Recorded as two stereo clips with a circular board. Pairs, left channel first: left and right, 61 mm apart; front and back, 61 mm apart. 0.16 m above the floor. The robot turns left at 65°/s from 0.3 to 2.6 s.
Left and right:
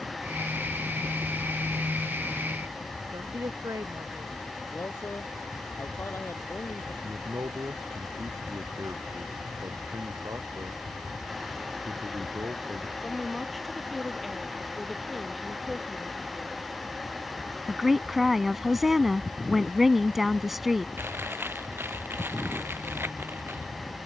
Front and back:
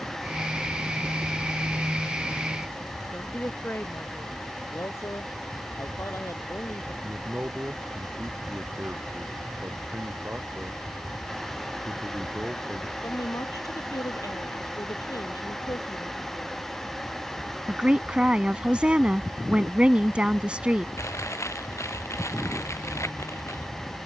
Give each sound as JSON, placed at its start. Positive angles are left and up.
{"t": 3.1, "sound": "a woman speaking", "azimuth_deg": -60}
{"t": 4.7, "sound": "a man speaking", "azimuth_deg": 40}
{"t": 7.0, "sound": "a man speaking", "azimuth_deg": -120}
{"t": 13.0, "sound": "a woman speaking", "azimuth_deg": 0}
{"t": 17.7, "sound": "a woman speaking", "azimuth_deg": -170}
{"t": 21.0, "sound": "chewing", "azimuth_deg": -35}